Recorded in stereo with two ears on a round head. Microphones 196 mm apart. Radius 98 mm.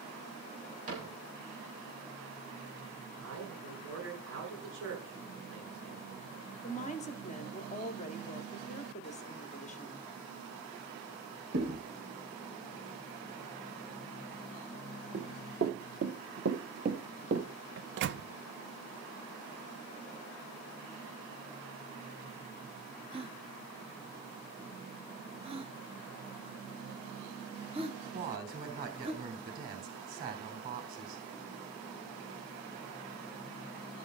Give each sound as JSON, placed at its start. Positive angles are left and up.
{"t": 0.9, "sound": "a cupboard door", "side_deg": -35, "distance_m": 6.0}
{"t": 3.2, "sound": "a man speaking", "side_deg": -65, "distance_m": 9.0}
{"t": 6.6, "sound": "a woman speaking", "side_deg": 35, "distance_m": 1.5}
{"t": 11.5, "sound": "a thud", "side_deg": -50, "distance_m": 3.0}
{"t": 15.1, "sound": "running footsteps", "side_deg": -50, "distance_m": 1.8}
{"t": 17.8, "sound": "a microwave", "side_deg": -55, "distance_m": 0.6}
{"t": 23.1, "sound": "a gasp", "side_deg": -25, "distance_m": 1.7}
{"t": 28.1, "sound": "a woman speaking", "side_deg": -40, "distance_m": 3.5}